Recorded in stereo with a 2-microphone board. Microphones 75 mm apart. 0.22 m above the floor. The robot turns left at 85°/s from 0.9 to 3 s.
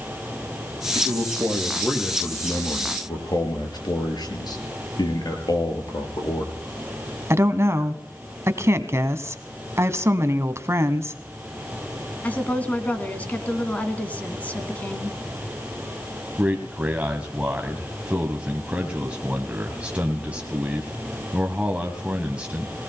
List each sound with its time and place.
0.9 s a man speaking: 105° right, 3.5 m; by 6.5 s 80° left, 3.5 m
7.3 s a woman speaking: 40° right (ahead or behind), 1.3 m
12.2 s a woman speaking: 20° left (ahead or behind), 2.5 m
16.4 s a man speaking: 20° right (ahead or behind), 1.2 m